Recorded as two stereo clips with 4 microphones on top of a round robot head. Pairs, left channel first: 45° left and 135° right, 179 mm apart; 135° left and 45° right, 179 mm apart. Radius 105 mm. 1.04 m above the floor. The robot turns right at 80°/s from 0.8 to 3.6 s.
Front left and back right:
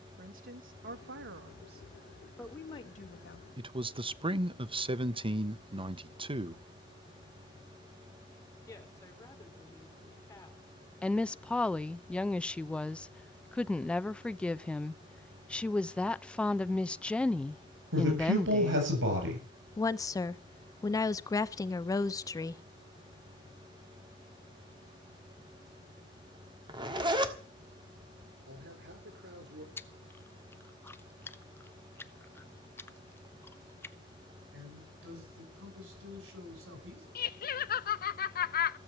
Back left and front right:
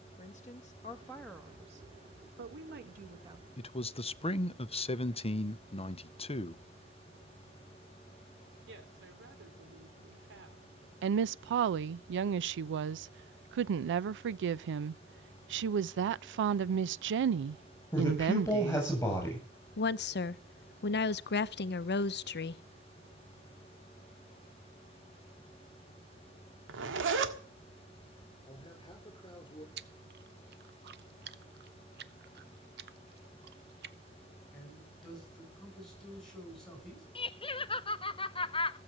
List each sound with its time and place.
0.2 s a woman speaking: 175° right, 1.3 m; by 3.5 s 35° left, 1.3 m
3.6 s a man speaking: 175° left, 0.7 m
8.7 s a woman speaking: 30° right, 3.5 m
11.0 s a woman speaking: 40° right, 0.5 m
17.9 s a man speaking: 150° right, 8.5 m
19.8 s a woman speaking: 115° left, 0.6 m
26.7 s a zipper: 70° right, 1.6 m
28.5 s a man speaking: 160° right, 4 m
29.8 s chewing: 30° right, 0.9 m
34.5 s a man speaking: 140° right, 9.5 m
37.1 s laughter: 75° left, 0.8 m